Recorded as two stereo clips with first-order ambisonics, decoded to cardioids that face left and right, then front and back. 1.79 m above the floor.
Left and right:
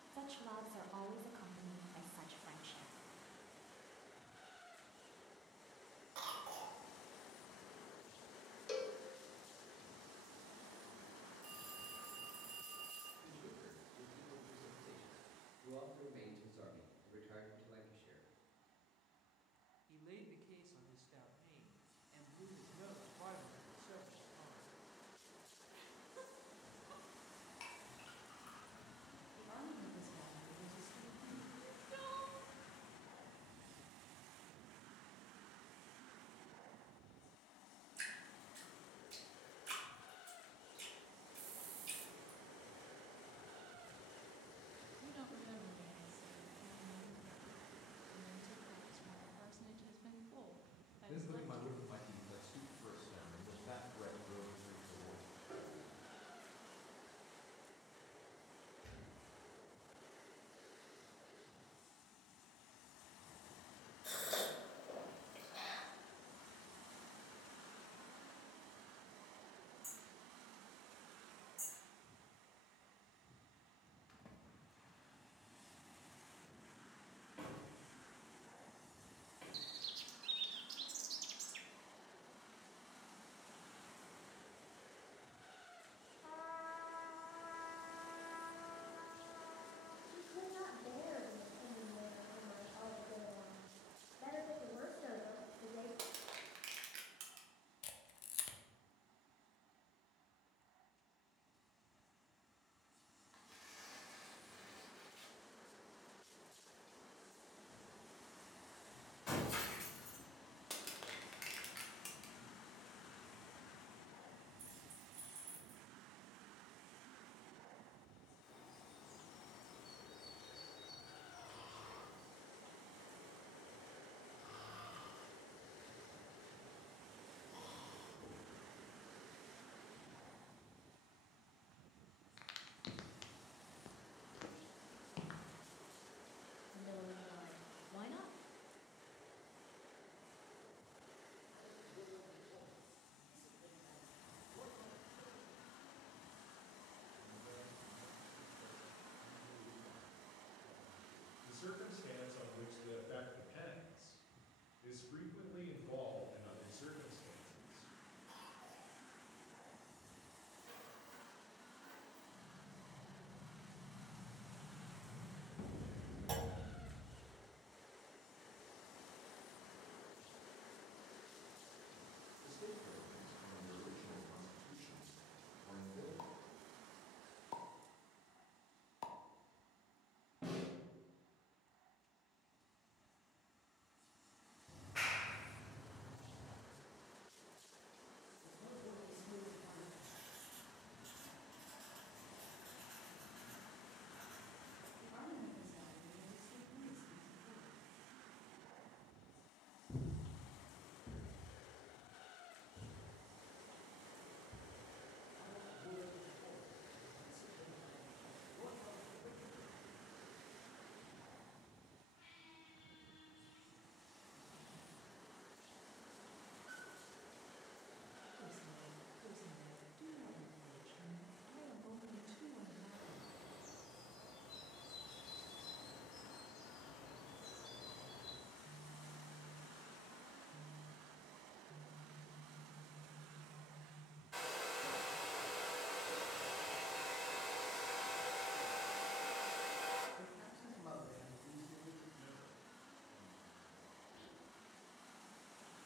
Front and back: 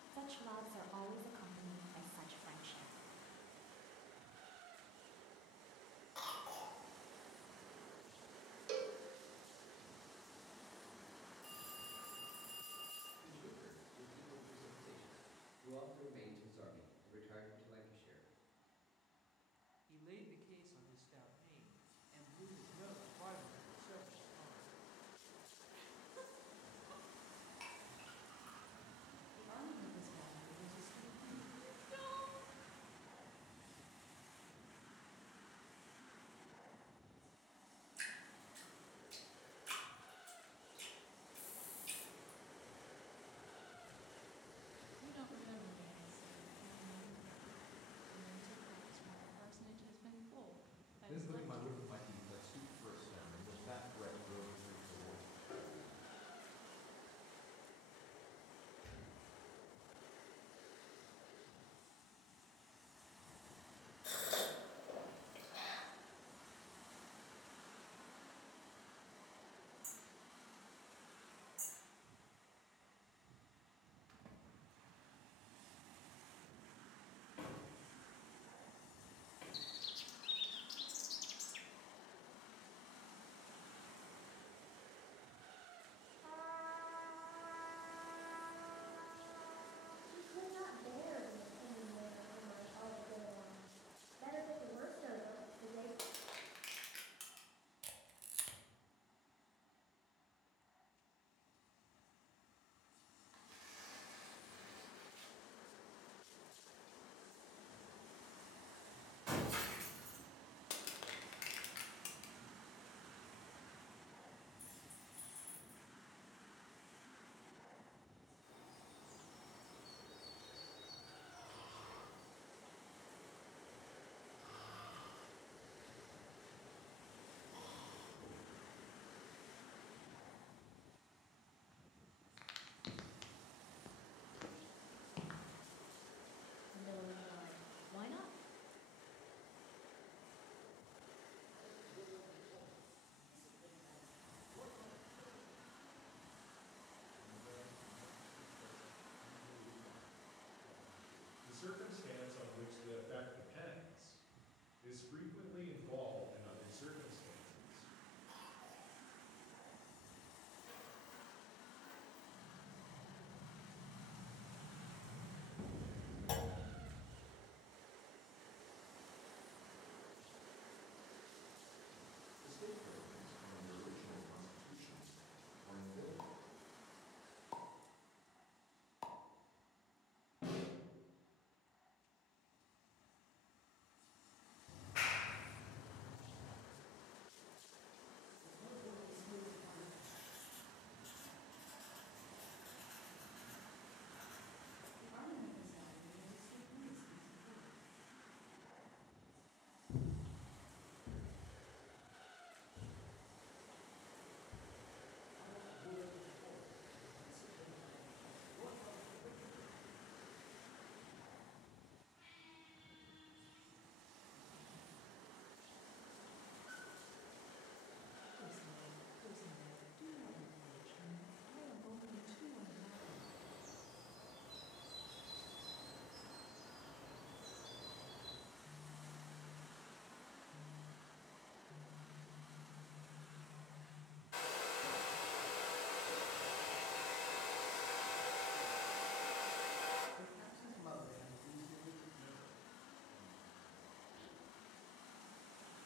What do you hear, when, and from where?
0.1 s a woman speaking: 140° right, 0.7 m
6.2 s a cough: 80° right, 1.2 m
8.7 s a cowbell: 155° left, 0.6 m
11.4 s a phone ringing: 95° right, 1.1 m
13.2 s a man speaking: 135° right, 2 m
19.9 s a woman speaking: 125° right, 0.8 m
25.7 s laughter: 140° right, 0.9 m
27.6 s a clink: 100° left, 1.2 m
29.4 s a woman speaking: 165° left, 1.3 m
31.5 s crying: 100° right, 0.6 m
38.0 s dripping: 130° right, 3 m
41.3 s a hiss: 70° right, 0.7 m
45.0 s a woman speaking: 140° right, 0.7 m
51.1 s a man speaking: 65° left, 0.8 m
55.5 s a piano: 25° right, 1.5 m
58.8 s a thud: 155° right, 1.5 m
64.0 s a gasp: 15° left, 2.5 m
69.8 s hammering: 165° right, 3 m
74.1 s a splash: 155° left, 0.8 m
77.4 s a door slam: 5° right, 1.9 m
79.5 s a bird: 50° right, 0.6 m
86.2 s a trumpet: 140° left, 0.6 m
90.1 s a woman speaking: 145° left, 0.8 m
96.0 s crushing: 95° right, 1.0 m
97.8 s a camera shutter: 125° left, 0.7 m
103.3 s tearing paper: 175° right, 1.1 m
109.3 s breaking glass: 140° left, 3 m
110.7 s crushing: straight ahead, 0.9 m
114.6 s keys jangling: 85° right, 2 m
118.4 s a bird: 10° left, 1.5 m
121.3 s snoring: 110° left, 2.5 m
128.2 s dishes clattering: 80° left, 1.5 m
132.4 s a crack: 55° left, 0.6 m
136.7 s a woman speaking: 35° left, 0.7 m
141.5 s a man speaking: 115° left, 2.0 m
147.2 s a man speaking: 65° right, 1.0 m
151.4 s a man speaking: 100° left, 1.9 m
158.3 s a cough: 170° right, 3 m
160.6 s a rattle: 95° right, 3 m
162.3 s an explosion: 95° left, 1.4 m
166.3 s a clunk: 30° right, 0.6 m
172.4 s a man speaking: 175° right, 2.5 m
176.2 s a pop: 65° left, 0.7 m
180.4 s a snare drum: 25° right, 1.2 m
184.7 s a clap: straight ahead, 0.8 m
188.4 s a man speaking: 80° left, 1.1 m
190.0 s writing: 50° right, 0.9 m
195.0 s a woman speaking: 170° right, 1.4 m
199.9 s breathing: 10° left, 0.6 m
205.4 s a man speaking: 65° left, 1.9 m
212.2 s a squeak: 65° left, 1.5 m
216.7 s a piano: 130° right, 1.5 m
218.4 s a woman speaking: 45° right, 0.9 m
222.9 s a bird: 130° left, 3 m
228.4 s a phone buzzing: 30° right, 0.5 m
234.3 s a hair dryer: 5° right, 0.9 m
240.2 s a man speaking: 10° left, 1.3 m
242.2 s a man speaking: 155° right, 2.5 m
244.1 s whispering: 115° left, 2 m